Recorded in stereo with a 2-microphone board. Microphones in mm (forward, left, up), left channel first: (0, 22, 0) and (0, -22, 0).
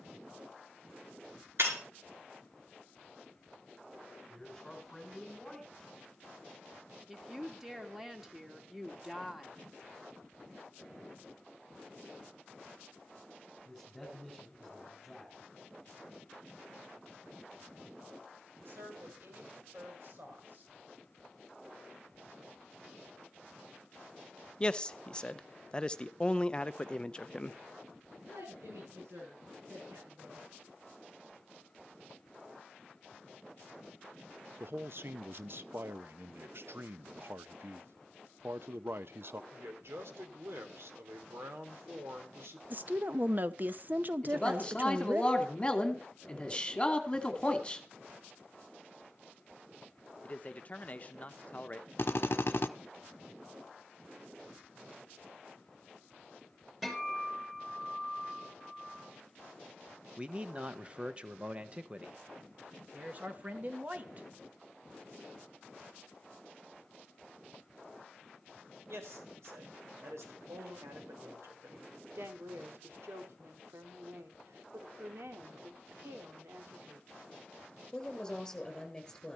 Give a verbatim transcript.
Here's our friendly white. If you dare land here, you die. This definition is not valid. Serve with any preferred sauce. Yes, he said. That is the only adequate image of him. Let him eat dessert, said Captain. The whole scene was inspiring in the extreme to the heart of youth. Far to the right, he saw yet just a glimpse of a brown form. The student will note the essential it's difference between... It's about the size of a large melon and has sharp little points. It is a determination not to tolerate... We need not refer to remote antiquity. There's our friend in white. Yes, he said. That is the only adequate image of him. Danglars was joking and firmly linked, but Fernand looked pale and agitated. William was also of unmixed blood.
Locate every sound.
1.6 s breaking glass: 65° right (ahead or behind), 6.5 m
4.3 s a man speaking: 10° left (ahead or behind), 3.5 m
7.1 s a woman speaking: 10° right (ahead or behind), 2.0 m
13.7 s a man speaking: 5° right (ahead or behind), 8.5 m
18.6 s a woman speaking: 55° right (ahead or behind), 5.5 m
24.6 s a man speaking: 20° left (ahead or behind), 0.5 m
28.3 s a woman speaking: 85° right, 8.5 m
34.6 s a man speaking: 60° right (ahead or behind), 0.6 m
39.5 s a man speaking: 70° right (ahead or behind), 2.5 m
42.7 s a woman speaking: 45° right (ahead or behind), 0.7 m
44.2 s a man speaking: 20° left (ahead or behind), 2.5 m
50.2 s a man speaking: 35° left (ahead or behind), 1.0 m
52.0 s a drill: 60° left (ahead or behind), 1.1 m
56.8 s a guitar: 10° right (ahead or behind), 8.5 m
60.2 s a man speaking: 25° right (ahead or behind), 1.0 m
62.9 s a man speaking: 35° right (ahead or behind), 1.4 m
68.9 s a man speaking: 80° right, 4 m
72.2 s a woman speaking: 75° right (ahead or behind), 2 m
77.9 s a woman speaking: 15° left (ahead or behind), 4 m